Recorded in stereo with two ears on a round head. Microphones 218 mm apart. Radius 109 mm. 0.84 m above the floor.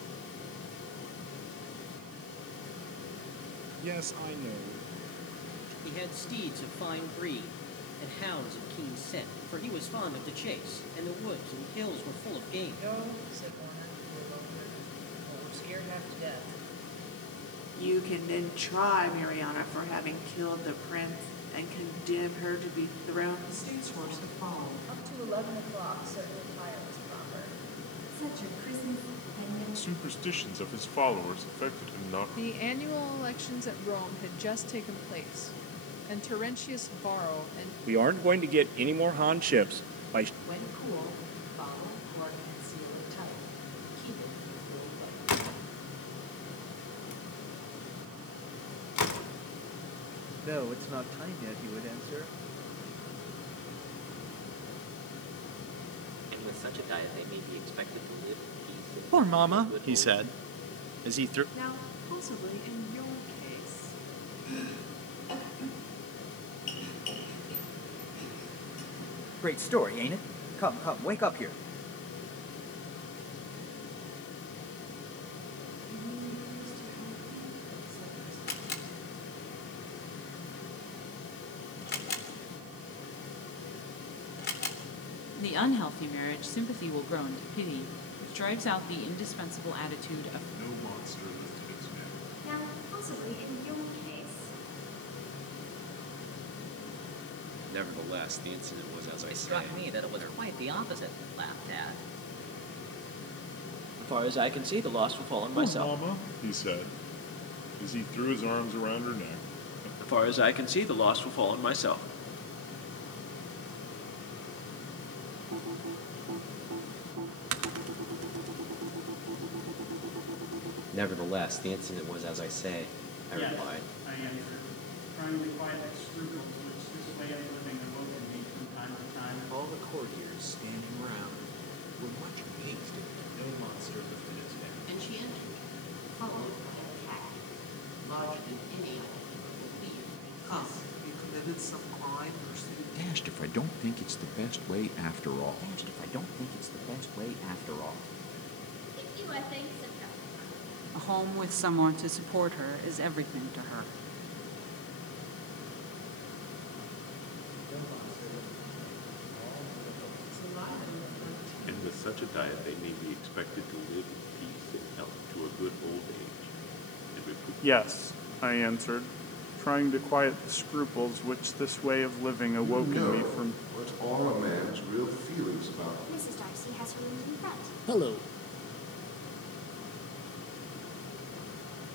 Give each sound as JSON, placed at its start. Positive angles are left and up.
{"t": 3.8, "sound": "a man speaking", "side_deg": -35, "distance_m": 0.6}
{"t": 5.8, "sound": "a man speaking", "side_deg": 40, "distance_m": 1.6}
{"t": 12.8, "sound": "a woman speaking", "side_deg": -30, "distance_m": 3.0}
{"t": 17.8, "sound": "a woman speaking", "side_deg": 60, "distance_m": 1.9}
{"t": 23.5, "sound": "a woman speaking", "side_deg": 80, "distance_m": 9.5}
{"t": 24.9, "sound": "a woman speaking", "side_deg": -10, "distance_m": 4.0}
{"t": 28.1, "sound": "a woman speaking", "side_deg": 40, "distance_m": 7.0}
{"t": 29.8, "sound": "a man speaking", "side_deg": 25, "distance_m": 1.0}
{"t": 32.4, "sound": "a woman speaking", "side_deg": 30, "distance_m": 0.7}
{"t": 37.9, "sound": "a man speaking", "side_deg": -35, "distance_m": 0.6}
{"t": 40.4, "sound": "a woman speaking", "side_deg": 75, "distance_m": 4.5}
{"t": 45.3, "sound": "a door slam", "side_deg": 85, "distance_m": 1.8}
{"t": 50.4, "sound": "a man speaking", "side_deg": -10, "distance_m": 0.9}
{"t": 56.3, "sound": "a man speaking", "side_deg": -70, "distance_m": 3.0}
{"t": 59.1, "sound": "a man speaking", "side_deg": -60, "distance_m": 0.6}
{"t": 61.5, "sound": "a woman speaking", "side_deg": 55, "distance_m": 1.4}
{"t": 64.5, "sound": "chopping", "side_deg": 70, "distance_m": 7.5}
{"t": 69.4, "sound": "a man speaking", "side_deg": 10, "distance_m": 0.8}
{"t": 75.9, "sound": "a woman speaking", "side_deg": 40, "distance_m": 8.5}
{"t": 78.5, "sound": "a camera shutter", "side_deg": 40, "distance_m": 3.5}
{"t": 85.4, "sound": "a woman speaking", "side_deg": 55, "distance_m": 1.5}
{"t": 90.5, "sound": "a man speaking", "side_deg": 50, "distance_m": 3.5}
{"t": 92.4, "sound": "a woman speaking", "side_deg": 55, "distance_m": 8.5}
{"t": 97.7, "sound": "a man speaking", "side_deg": -45, "distance_m": 1.2}
{"t": 99.3, "sound": "a man speaking", "side_deg": -50, "distance_m": 1.9}
{"t": 104.0, "sound": "a man speaking", "side_deg": -20, "distance_m": 1.3}
{"t": 105.6, "sound": "a man speaking", "side_deg": 35, "distance_m": 1.0}
{"t": 110.0, "sound": "a man speaking", "side_deg": 50, "distance_m": 1.2}
{"t": 115.5, "sound": "typing on a keyboard", "side_deg": -65, "distance_m": 1.5}
{"t": 120.9, "sound": "a man speaking", "side_deg": 5, "distance_m": 1.2}
{"t": 123.3, "sound": "a man speaking", "side_deg": 50, "distance_m": 5.0}
{"t": 129.5, "sound": "a man speaking", "side_deg": -20, "distance_m": 2.5}
{"t": 133.3, "sound": "a man speaking", "side_deg": 45, "distance_m": 4.5}
{"t": 134.9, "sound": "a woman speaking", "side_deg": 70, "distance_m": 10.0}
{"t": 140.4, "sound": "a woman speaking", "side_deg": 70, "distance_m": 3.0}
{"t": 142.9, "sound": "a man speaking", "side_deg": 40, "distance_m": 0.7}
{"t": 145.6, "sound": "a man speaking", "side_deg": 10, "distance_m": 1.0}
{"t": 149.0, "sound": "a woman speaking", "side_deg": 20, "distance_m": 9.0}
{"t": 150.9, "sound": "a woman speaking", "side_deg": -55, "distance_m": 1.0}
{"t": 157.7, "sound": "a man speaking", "side_deg": 35, "distance_m": 4.5}
{"t": 160.3, "sound": "a woman speaking", "side_deg": 80, "distance_m": 8.5}
{"t": 161.7, "sound": "a man speaking", "side_deg": 55, "distance_m": 1.5}
{"t": 167.6, "sound": "a man speaking", "side_deg": 10, "distance_m": 0.7}
{"t": 172.6, "sound": "a man speaking", "side_deg": 30, "distance_m": 7.5}
{"t": 176.1, "sound": "a woman speaking", "side_deg": 70, "distance_m": 3.5}
{"t": 177.9, "sound": "a man speaking", "side_deg": 20, "distance_m": 0.6}